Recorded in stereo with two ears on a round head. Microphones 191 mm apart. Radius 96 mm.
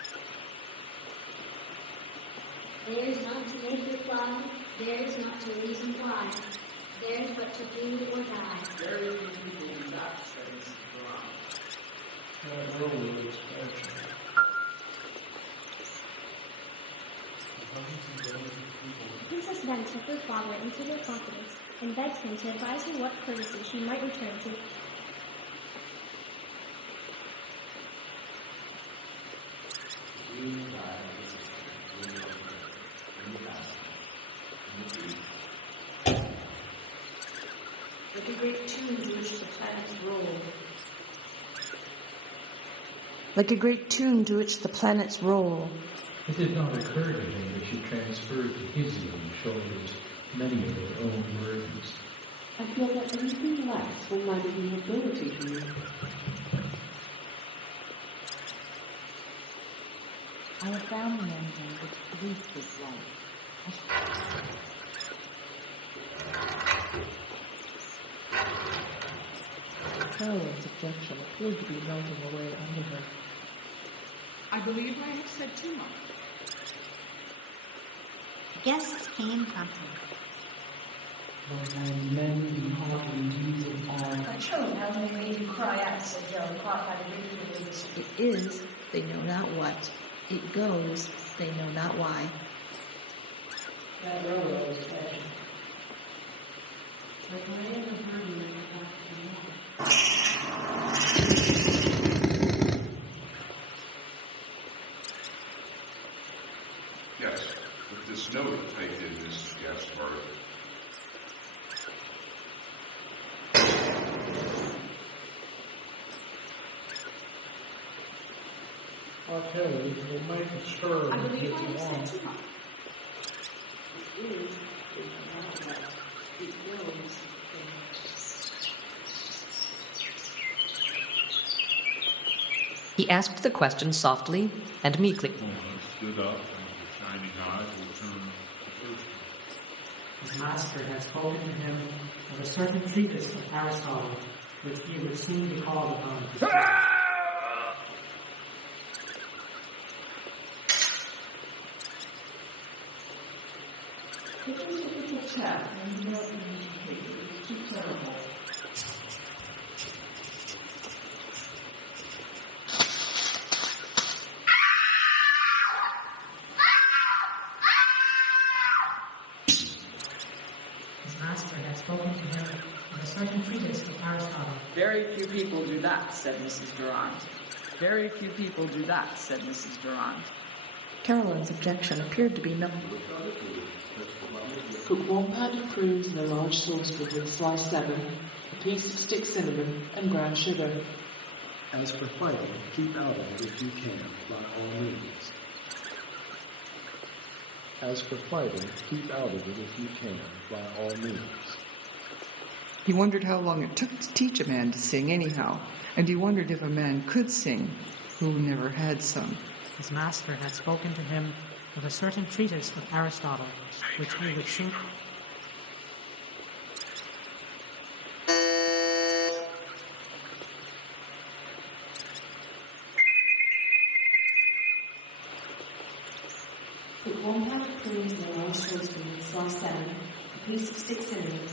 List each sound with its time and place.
2.9 s a woman speaking: 20° left (ahead or behind), 2 m; by 8.7 s 65° left (ahead or behind), 4 m
8.8 s a woman speaking: 60° right (ahead or behind), 7.5 m
12.4 s a man speaking: centre (ahead or behind), 4.5 m
14.4 s a piano: 80° right, 5 m
17.6 s a man speaking: 40° left (ahead or behind), 4.5 m
19.2 s a woman speaking: 30° left (ahead or behind), 1.1 m
30.1 s a man speaking: 30° right (ahead or behind), 8.5 m
36.0 s a door slam: 30° left (ahead or behind), 1.9 m
38.1 s a woman speaking: 65° left (ahead or behind), 3 m
43.4 s a woman speaking: 15° right (ahead or behind), 0.6 m
46.3 s a man speaking: 5° right (ahead or behind), 3.5 m
52.6 s a woman speaking: 10° left (ahead or behind), 1.7 m
55.8 s knocking: 90° left, 1.6 m
60.6 s a woman speaking: 20° left (ahead or behind), 1.0 m
63.9 s a drawer: 75° right (ahead or behind), 2 m
70.2 s a woman speaking: 20° left (ahead or behind), 1.0 m
74.5 s a woman speaking: 45° left (ahead or behind), 1.6 m
78.5 s a woman speaking: 60° right (ahead or behind), 1.1 m
81.5 s a woman speaking: 40° right (ahead or behind), 3 m
84.3 s a woman speaking: 20° right (ahead or behind), 5.5 m
88.0 s a woman speaking: 50° left (ahead or behind), 0.9 m
94.0 s a man speaking: 50° right (ahead or behind), 8 m
97.3 s a woman speaking: 75° right (ahead or behind), 5 m
99.8 s a bird: 20° right (ahead or behind), 3 m
101.2 s a drill: 5° left (ahead or behind), 1.0 m
107.2 s a man speaking: 50° right (ahead or behind), 6.5 m
113.5 s a gunshot: 50° right (ahead or behind), 3 m
119.3 s a man speaking: 30° right (ahead or behind), 4 m
121.1 s a woman speaking: 15° left (ahead or behind), 3 m
123.9 s a woman speaking: 35° left (ahead or behind), 3 m
127.9 s a bird: 45° left (ahead or behind), 0.6 m
133.0 s a man speaking: centre (ahead or behind), 0.6 m
135.4 s a man speaking: 60° left (ahead or behind), 1.8 m
140.2 s a man speaking: 70° right (ahead or behind), 5.5 m
146.4 s a scream: 5° right (ahead or behind), 1.2 m
150.7 s a camera shutter: 65° right (ahead or behind), 8 m
154.5 s a woman speaking: 30° right (ahead or behind), 7.5 m
158.7 s writing: 65° right (ahead or behind), 2.0 m
162.7 s crumpling: 20° left (ahead or behind), 0.7 m
164.5 s a scream: 40° left (ahead or behind), 0.9 m
169.5 s a clunk: 35° right (ahead or behind), 1.6 m
171.0 s a man speaking: 60° left (ahead or behind), 5 m
174.8 s a woman speaking: 60° right (ahead or behind), 1.8 m
177.8 s a woman speaking: 65° left (ahead or behind), 0.7 m
181.0 s a woman speaking: 45° right (ahead or behind), 1.0 m
182.8 s a man speaking: 90° right, 7 m
184.9 s a woman speaking: 25° left (ahead or behind), 1.7 m
191.7 s a man speaking: 75° left (ahead or behind), 1.5 m
197.8 s a man speaking: 25° right (ahead or behind), 1.0 m
202.9 s a woman speaking: 35° right (ahead or behind), 0.7 m
209.8 s a man speaking: 60° left (ahead or behind), 0.5 m
213.7 s whispering: 60° left (ahead or behind), 0.8 m
218.3 s a buzzer: 75° left (ahead or behind), 2 m
223.0 s an alarm: 5° right (ahead or behind), 5.5 m
227.0 s a woman speaking: 35° left (ahead or behind), 2.5 m